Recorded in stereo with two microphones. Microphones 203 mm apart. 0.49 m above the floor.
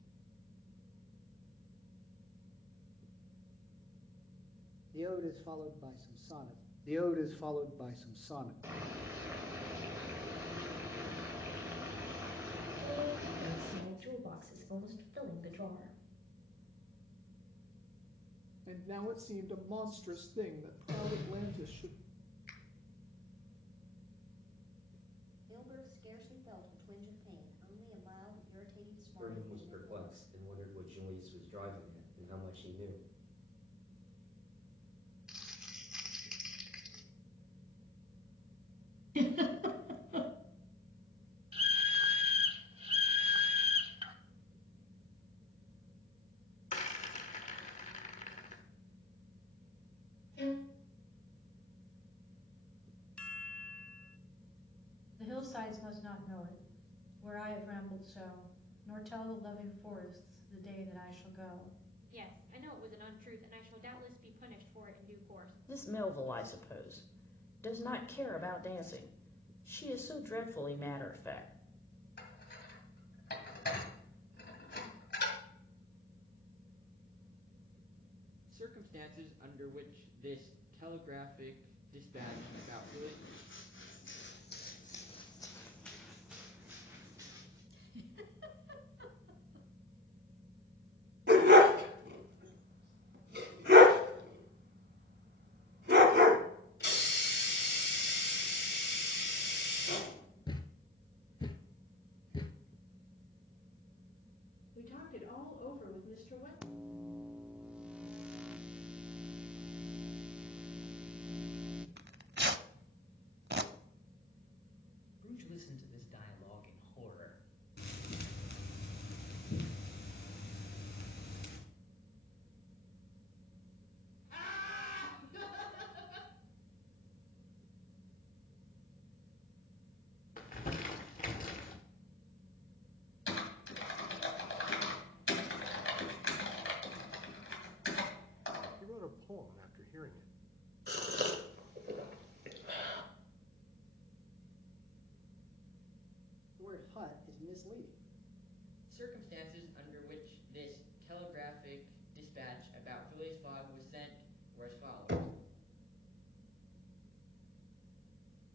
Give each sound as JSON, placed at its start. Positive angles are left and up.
{"t": 4.9, "sound": "a man speaking", "side_deg": -25, "distance_m": 0.9}
{"t": 6.9, "sound": "a man speaking", "side_deg": 0, "distance_m": 0.9}
{"t": 8.6, "sound": "boiling", "side_deg": -15, "distance_m": 2.5}
{"t": 12.8, "sound": "a woman speaking", "side_deg": -65, "distance_m": 2.0}
{"t": 18.7, "sound": "a woman speaking", "side_deg": -30, "distance_m": 0.8}
{"t": 20.9, "sound": "an explosion", "side_deg": -20, "distance_m": 6.0}
{"t": 22.5, "sound": "a finger snap", "side_deg": 55, "distance_m": 1.9}
{"t": 25.5, "sound": "a woman speaking", "side_deg": -20, "distance_m": 3.0}
{"t": 29.2, "sound": "a man speaking", "side_deg": -40, "distance_m": 2.0}
{"t": 35.3, "sound": "crumpling", "side_deg": -5, "distance_m": 1.3}
{"t": 39.1, "sound": "a giggle", "side_deg": -45, "distance_m": 1.3}
{"t": 41.5, "sound": "a scream", "side_deg": -30, "distance_m": 1.2}
{"t": 46.7, "sound": "a rattle", "side_deg": 35, "distance_m": 1.2}
{"t": 50.4, "sound": "a violin", "side_deg": 60, "distance_m": 2.5}
{"t": 53.2, "sound": "a chime", "side_deg": 5, "distance_m": 0.8}
{"t": 55.2, "sound": "a woman speaking", "side_deg": 0, "distance_m": 3.5}
{"t": 62.1, "sound": "a woman speaking", "side_deg": -45, "distance_m": 1.5}
{"t": 65.7, "sound": "a woman speaking", "side_deg": 15, "distance_m": 1.4}
{"t": 72.2, "sound": "dishes clattering", "side_deg": 55, "distance_m": 2.0}
{"t": 78.5, "sound": "a man speaking", "side_deg": -45, "distance_m": 0.9}
{"t": 82.2, "sound": "running footsteps", "side_deg": 65, "distance_m": 3.5}
{"t": 87.7, "sound": "a giggle", "side_deg": -80, "distance_m": 1.4}
{"t": 91.3, "sound": "a dog barking", "side_deg": -60, "distance_m": 1.8}
{"t": 96.8, "sound": "a hiss", "side_deg": 60, "distance_m": 3.5}
{"t": 100.5, "sound": "a thud", "side_deg": 20, "distance_m": 0.9}
{"t": 104.8, "sound": "a woman speaking", "side_deg": 45, "distance_m": 5.5}
{"t": 106.6, "sound": "a microwave", "side_deg": -5, "distance_m": 0.5}
{"t": 112.0, "sound": "tearing paper", "side_deg": -60, "distance_m": 0.5}
{"t": 115.2, "sound": "a man speaking", "side_deg": 40, "distance_m": 1.9}
{"t": 117.8, "sound": "a thud", "side_deg": 55, "distance_m": 2.5}
{"t": 124.3, "sound": "laughter", "side_deg": 40, "distance_m": 4.5}
{"t": 130.4, "sound": "crumpling", "side_deg": 40, "distance_m": 1.5}
{"t": 133.3, "sound": "typing on a keyboard", "side_deg": 75, "distance_m": 2.5}
{"t": 138.8, "sound": "a man speaking", "side_deg": -20, "distance_m": 1.0}
{"t": 140.9, "sound": "a gasp", "side_deg": -55, "distance_m": 1.7}
{"t": 146.6, "sound": "a man speaking", "side_deg": -30, "distance_m": 1.4}
{"t": 148.9, "sound": "a man speaking", "side_deg": -50, "distance_m": 2.0}
{"t": 155.1, "sound": "knocking", "side_deg": -60, "distance_m": 1.2}